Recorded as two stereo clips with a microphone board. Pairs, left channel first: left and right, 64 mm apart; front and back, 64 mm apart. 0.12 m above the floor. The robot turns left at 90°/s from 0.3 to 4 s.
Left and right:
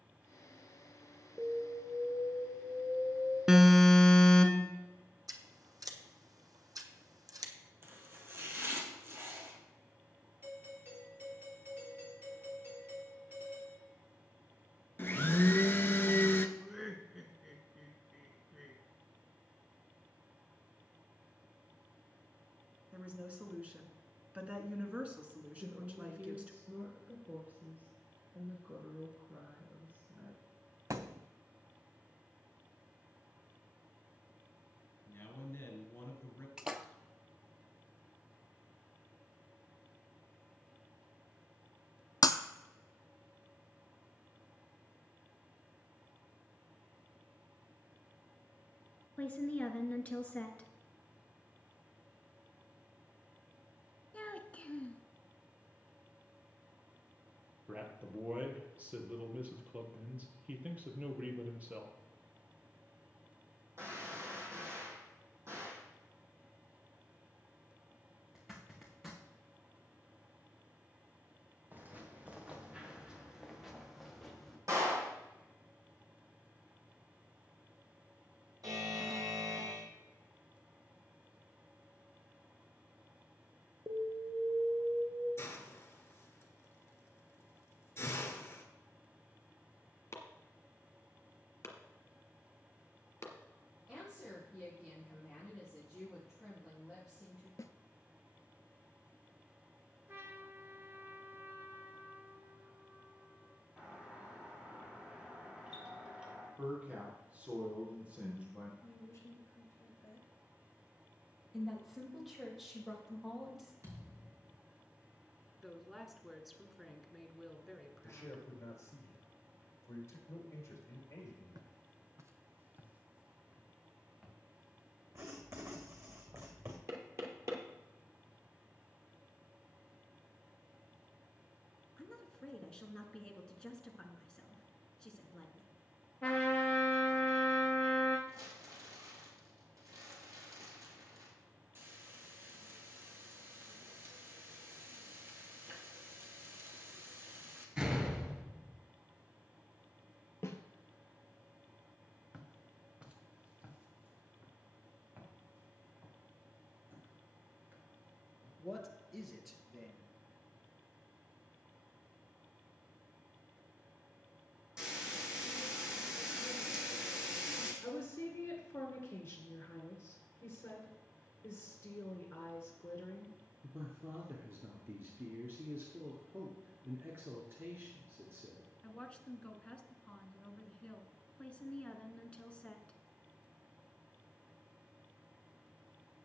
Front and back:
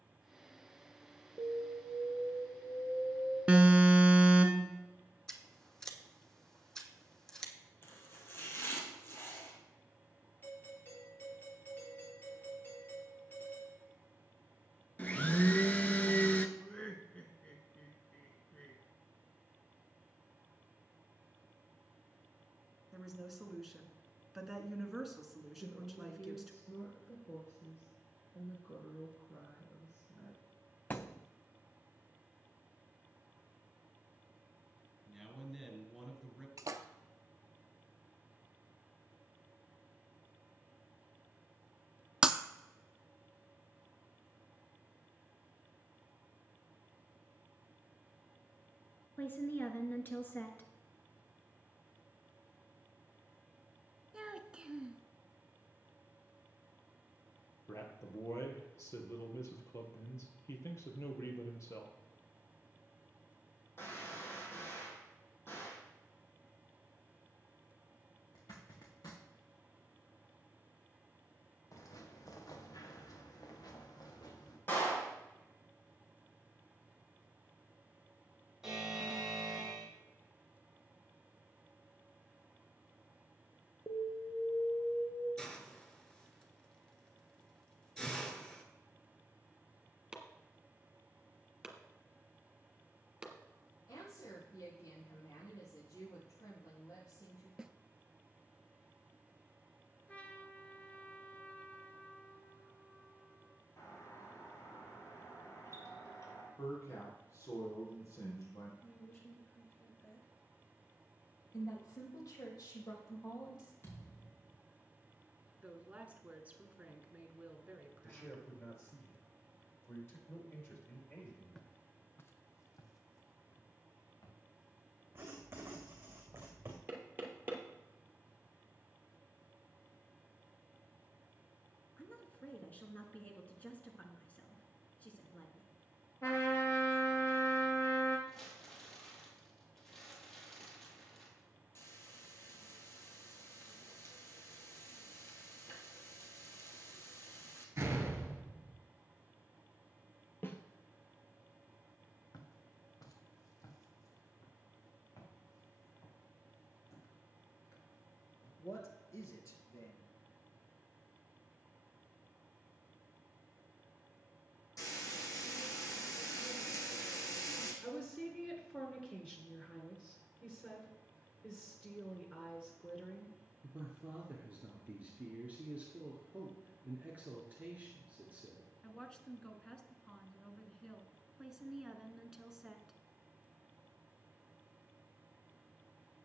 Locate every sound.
1.4 s an alarm: 170° right, 1.6 m; by 3.6 s 15° right, 1.6 m
3.5 s an alarm: 155° right, 0.8 m; by 4.8 s 155° left, 0.8 m
5.3 s scissors: 80° right, 1.1 m
7.8 s chopping: 45° right, 2.5 m
10.4 s a doorbell: 45° right, 4 m
15.0 s a blender: 55° left, 0.7 m
16.6 s laughter: 15° right, 1.2 m
22.9 s a woman speaking: 100° right, 1.5 m
25.5 s a woman speaking: 35° right, 3 m
30.9 s a thud: 60° right, 0.8 m
35.1 s a man speaking: 95° left, 1.9 m
36.6 s a splash: 170° right, 0.7 m
42.2 s breaking glass: 105° left, 0.6 m
49.2 s a woman speaking: 35° left, 1.4 m
54.1 s a child speaking: 125° left, 0.7 m
57.7 s a man speaking: 25° right, 2.5 m
63.8 s a gunshot: 50° right, 3.5 m
68.3 s a zipper: 5° right, 2.5 m
71.7 s footsteps: 30° right, 3 m; by 74.6 s 5° left, 3 m
74.7 s a clap: 55° right, 4 m
78.6 s a buzzer: 100° right, 2.5 m
83.9 s an alarm: 45° right, 1.1 m
85.4 s a hiss: 75° left, 1.7 m
90.1 s chopping: 105° left, 1.4 m
93.9 s a woman speaking: 5° right, 5 m
97.6 s a snare drum: 105° left, 0.5 m
100.1 s a trumpet: 55° right, 1.3 m
103.8 s a doorbell: 15° right, 4 m
106.6 s a man speaking: 25° right, 3 m
108.8 s a woman speaking: 50° left, 5.5 m
111.5 s a woman speaking: 5° right, 4 m
113.8 s a thud: 50° right, 6 m
115.6 s a woman speaking: 175° right, 1.4 m
118.0 s a man speaking: 50° left, 5 m
121.5 s footsteps: 85° right, 1.2 m; by 125.0 s straight ahead, 4 m
125.2 s writing: 130° right, 3 m
126.9 s knocking: 125° right, 2.5 m
132.0 s a woman speaking: 30° left, 1.6 m
136.2 s a trumpet: 30° left, 3 m
138.3 s crumpling: 80° right, 4 m
141.8 s frying: 40° right, 1.9 m
147.8 s an explosion: 155° right, 1.9 m
150.4 s a snare drum: 50° left, 1.1 m
152.3 s footsteps: 10° right, 1.8 m; by 158.5 s 35° right, 6 m
158.6 s a man speaking: straight ahead, 2.5 m
164.8 s frying: 15° right, 4 m
167.8 s a woman speaking: 65° left, 2 m
173.6 s a man speaking: 125° right, 1.8 m
178.8 s a woman speaking: 55° left, 1.2 m
181.4 s a woman speaking: 115° left, 1.1 m